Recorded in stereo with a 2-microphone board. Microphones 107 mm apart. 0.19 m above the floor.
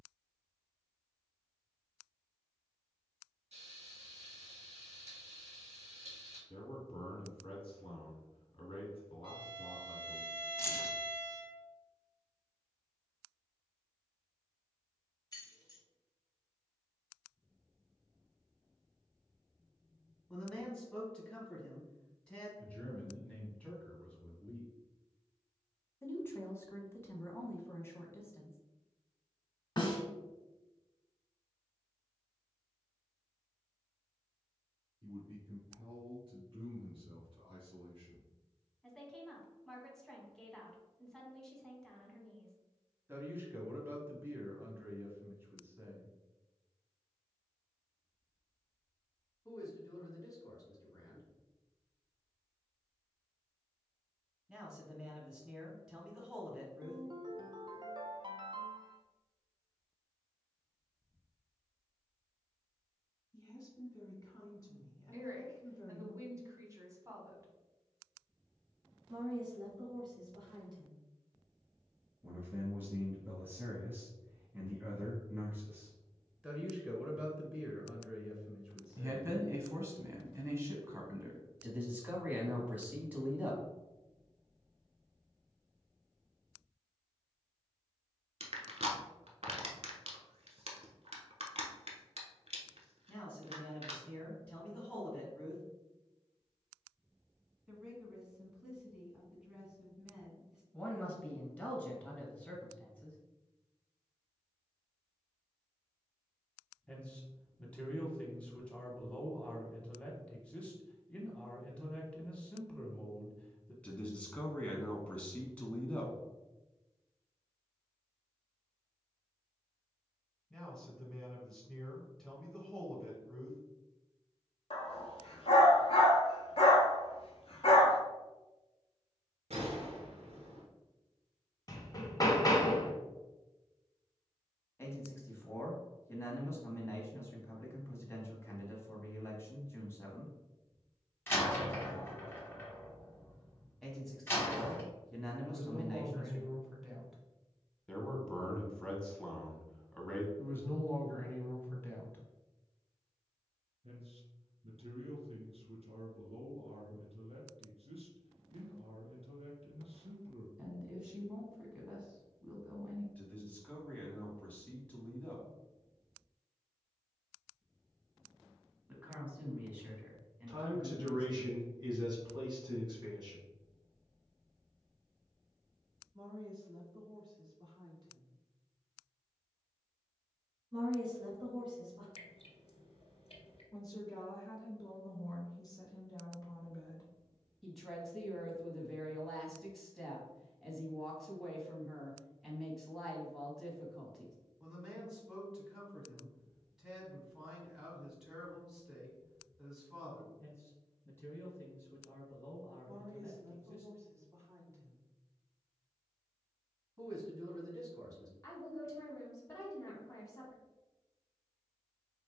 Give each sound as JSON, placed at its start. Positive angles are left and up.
{"t": 3.5, "sound": "frying", "side_deg": -85, "distance_m": 1.7}
{"t": 6.5, "sound": "a man speaking", "side_deg": 50, "distance_m": 1.8}
{"t": 9.2, "sound": "a violin", "side_deg": -45, "distance_m": 1.9}
{"t": 10.6, "sound": "keys jangling", "side_deg": 25, "distance_m": 1.0}
{"t": 15.3, "sound": "keys jangling", "side_deg": 35, "distance_m": 1.4}
{"t": 20.3, "sound": "a man speaking", "side_deg": 10, "distance_m": 1.1}
{"t": 22.6, "sound": "a man speaking", "side_deg": 10, "distance_m": 1.5}
{"t": 26.0, "sound": "a woman speaking", "side_deg": 20, "distance_m": 1.0}
{"t": 29.8, "sound": "a snare drum", "side_deg": 40, "distance_m": 1.8}
{"t": 35.0, "sound": "a man speaking", "side_deg": -45, "distance_m": 2.0}
{"t": 38.8, "sound": "a woman speaking", "side_deg": 5, "distance_m": 1.3}
{"t": 43.1, "sound": "a man speaking", "side_deg": -20, "distance_m": 1.0}
{"t": 49.5, "sound": "a man speaking", "side_deg": 35, "distance_m": 1.6}
{"t": 54.5, "sound": "a man speaking", "side_deg": -5, "distance_m": 1.1}
{"t": 56.8, "sound": "a ringtone", "side_deg": -40, "distance_m": 0.6}
{"t": 63.3, "sound": "a woman speaking", "side_deg": 30, "distance_m": 2.0}
{"t": 65.1, "sound": "a woman speaking", "side_deg": -25, "distance_m": 1.1}
{"t": 69.1, "sound": "a woman speaking", "side_deg": -40, "distance_m": 1.8}
{"t": 72.2, "sound": "a man speaking", "side_deg": -15, "distance_m": 1.1}
{"t": 76.4, "sound": "a man speaking", "side_deg": 0, "distance_m": 1.1}
{"t": 79.0, "sound": "a man speaking", "side_deg": -25, "distance_m": 1.2}
{"t": 81.6, "sound": "a man speaking", "side_deg": -15, "distance_m": 1.2}
{"t": 88.4, "sound": "crushing", "side_deg": -65, "distance_m": 0.9}
{"t": 93.1, "sound": "a man speaking", "side_deg": 15, "distance_m": 1.6}
{"t": 97.7, "sound": "a woman speaking", "side_deg": -5, "distance_m": 1.9}
{"t": 100.7, "sound": "a man speaking", "side_deg": 15, "distance_m": 1.2}
{"t": 106.9, "sound": "a man speaking", "side_deg": 10, "distance_m": 1.1}
{"t": 113.8, "sound": "a man speaking", "side_deg": 15, "distance_m": 1.4}
{"t": 120.5, "sound": "a man speaking", "side_deg": 5, "distance_m": 1.5}
{"t": 124.7, "sound": "a dog barking", "side_deg": 60, "distance_m": 1.0}
{"t": 129.5, "sound": "a gunshot", "side_deg": -70, "distance_m": 1.0}
{"t": 131.7, "sound": "hammering", "side_deg": 35, "distance_m": 0.7}
{"t": 134.8, "sound": "a man speaking", "side_deg": 25, "distance_m": 1.1}
{"t": 141.3, "sound": "a door slam", "side_deg": 20, "distance_m": 1.2}
{"t": 143.8, "sound": "a man speaking", "side_deg": 5, "distance_m": 1.5}
{"t": 145.4, "sound": "a man speaking", "side_deg": 0, "distance_m": 1.5}
{"t": 147.9, "sound": "a man speaking", "side_deg": 10, "distance_m": 1.1}
{"t": 150.4, "sound": "a man speaking", "side_deg": 20, "distance_m": 1.0}
{"t": 153.8, "sound": "a man speaking", "side_deg": -65, "distance_m": 2.0}
{"t": 160.6, "sound": "a woman speaking", "side_deg": -10, "distance_m": 1.9}
{"t": 163.2, "sound": "a man speaking", "side_deg": 15, "distance_m": 1.3}
{"t": 168.9, "sound": "a man speaking", "side_deg": -10, "distance_m": 1.3}
{"t": 170.5, "sound": "a man speaking", "side_deg": -40, "distance_m": 2.0}
{"t": 176.1, "sound": "a woman speaking", "side_deg": -40, "distance_m": 1.9}
{"t": 180.7, "sound": "a woman speaking", "side_deg": -45, "distance_m": 2.0}
{"t": 182.2, "sound": "dripping", "side_deg": 65, "distance_m": 1.5}
{"t": 183.7, "sound": "a woman speaking", "side_deg": 35, "distance_m": 1.7}
{"t": 187.6, "sound": "a woman speaking", "side_deg": 0, "distance_m": 1.1}
{"t": 194.6, "sound": "a man speaking", "side_deg": -5, "distance_m": 1.8}
{"t": 200.4, "sound": "a man speaking", "side_deg": 20, "distance_m": 1.0}
{"t": 202.9, "sound": "a woman speaking", "side_deg": -25, "distance_m": 1.2}
{"t": 207.0, "sound": "a man speaking", "side_deg": -30, "distance_m": 1.8}
{"t": 208.4, "sound": "a woman speaking", "side_deg": 30, "distance_m": 1.2}